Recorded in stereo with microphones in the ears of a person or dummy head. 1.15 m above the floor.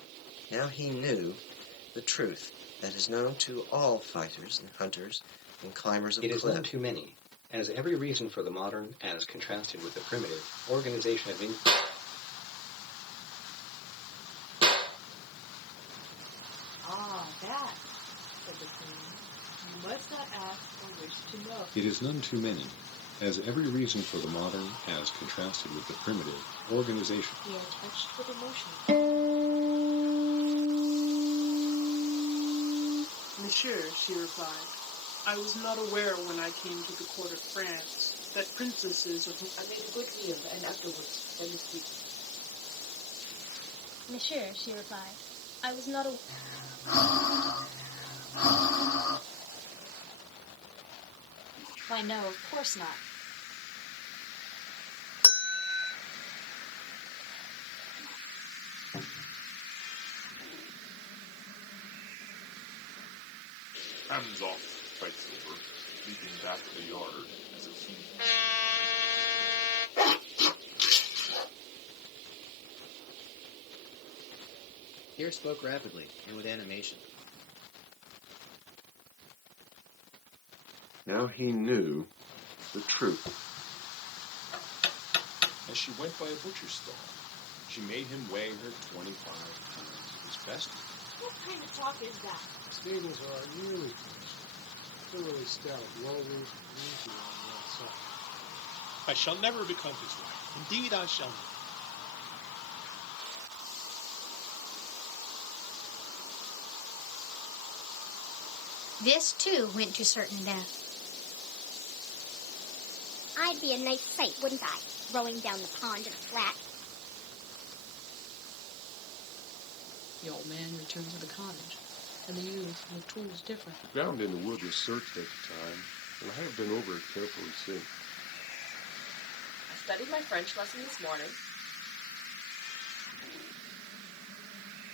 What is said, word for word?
Now he knew the truth that is known to all fighters and hunters and climbers of the cliff. It is known to many, as every reason for the modern, as contrasted with the primitive, organization of England. Ah, that, said the queen. You must not ask or wish to know. It is none too many, as every reason for the modern, as contrasted with the primitive, organization. He had touched with emotion. Monsieur, she replied, I was not aware when I came to the court of France that princesses of... I made a good meal, and afterwards, let me speak. Monsieur, she replied, I was not aware... Why, no, of course not. Hands off, cried Silver, leaping back to the yard as if he... Here spoke rapidly and with animation. Now he knew the truth. As she went by a butcher's stall, she made him weigh her twenty-five pounds of his best. What kind of talk is that? Stables are unusually finished. They're really stout, well-roofed, and easy on the outside. I shall never become his wife. Indeed, I shall not. This, too, went to certain death. I'd be a nice sight, wouldn't I? Rowing down the pond in a flat. The old man returned to the cottage, and the youth with tools different. The ground in the wood was searched at the time, and I have been over it carefully since. I studied my French lesson this morning.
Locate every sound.
0.5 s a man speaking: 50° left (ahead or behind), 1.1 m
6.2 s a man speaking: 5° right (ahead or behind), 2.0 m
11.7 s a gunshot: 25° right (ahead or behind), 1.1 m
16.8 s a woman speaking: 5° right (ahead or behind), 1.4 m
21.8 s a man speaking: 30° left (ahead or behind), 0.7 m
27.4 s a woman speaking: 30° left (ahead or behind), 1.6 m
28.9 s a guitar: 30° right (ahead or behind), 0.6 m
33.4 s a woman speaking: 15° left (ahead or behind), 1.5 m
39.6 s a woman speaking: 20° left (ahead or behind), 2.5 m
44.1 s a woman speaking: 5° right (ahead or behind), 0.8 m
46.3 s breathing: 15° left (ahead or behind), 1.8 m
51.9 s a woman speaking: 30° left (ahead or behind), 1.5 m
55.2 s a bell: 10° right (ahead or behind), 1.7 m
58.9 s a cupboard door: 10° left (ahead or behind), 0.7 m
64.1 s a man speaking: 15° left (ahead or behind), 1.5 m
68.2 s a trumpet: 10° left (ahead or behind), 2.5 m
70.0 s a zipper: 20° left (ahead or behind), 2.5 m
75.2 s a man speaking: 40° left (ahead or behind), 0.5 m
81.1 s a man speaking: 5° right (ahead or behind), 0.9 m
83.2 s knocking: 25° left (ahead or behind), 1.0 m
85.7 s a man speaking: centre (ahead or behind), 1.4 m
91.2 s a woman speaking: 35° left (ahead or behind), 1.3 m
92.7 s a man speaking: 50° left (ahead or behind), 0.8 m
99.1 s a man speaking: 40° left (ahead or behind), 0.8 m
109.0 s a woman speaking: 60° left (ahead or behind), 0.9 m
113.4 s a woman speaking: 5° left (ahead or behind), 0.6 m
120.2 s a woman speaking: 5° right (ahead or behind), 1.3 m
123.8 s a man speaking: 25° left (ahead or behind), 0.5 m
129.7 s a woman speaking: 5° left (ahead or behind), 2.5 m